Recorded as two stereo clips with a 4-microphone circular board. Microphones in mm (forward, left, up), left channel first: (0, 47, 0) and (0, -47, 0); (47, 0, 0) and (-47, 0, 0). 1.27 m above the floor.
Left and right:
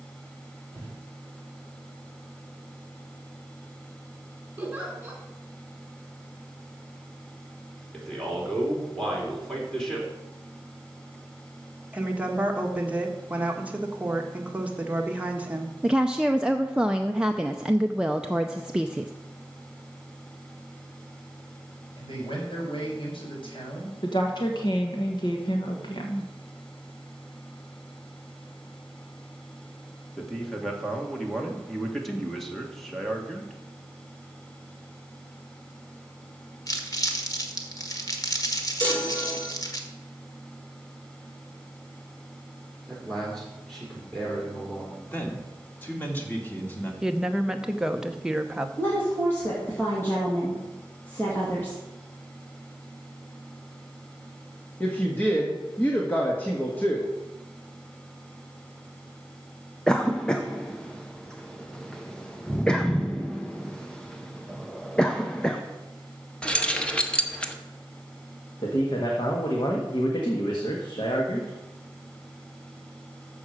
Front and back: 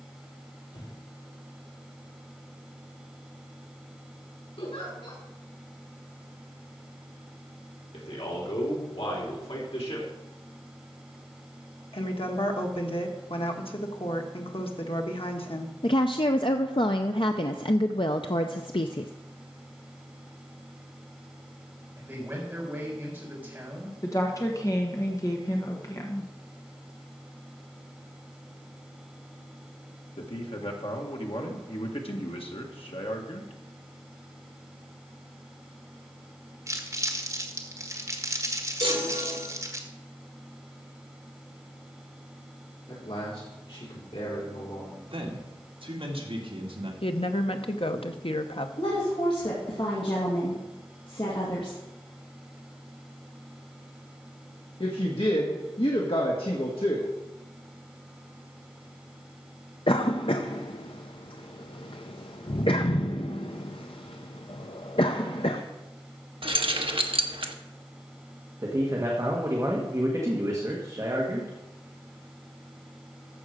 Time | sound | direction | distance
0.7 | breathing | 15° left | 7 m
4.6 | a giggle | 20° right | 4.5 m
7.9 | a man speaking | 5° left | 3.5 m
11.9 | a woman speaking | 15° right | 1.5 m
15.8 | a woman speaking | 10° right | 0.5 m
22.0 | a man speaking | 110° left | 4 m
24.0 | a woman speaking | 55° left | 1.4 m
30.2 | a man speaking | straight ahead | 1.7 m
36.7 | crumpling | 130° left | 1.4 m
38.8 | a chime | 165° left | 2.5 m
42.9 | a man speaking | 5° left | 5 m
45.1 | a man speaking | 160° left | 2 m
47.0 | a woman speaking | 5° right | 0.9 m
48.8 | a woman speaking | 25° left | 2.5 m
54.8 | a woman speaking | 20° left | 1.5 m
59.9 | a cough | 10° left | 0.6 m
66.4 | keys jangling | 170° left | 0.9 m
68.6 | a man speaking | 125° left | 1.6 m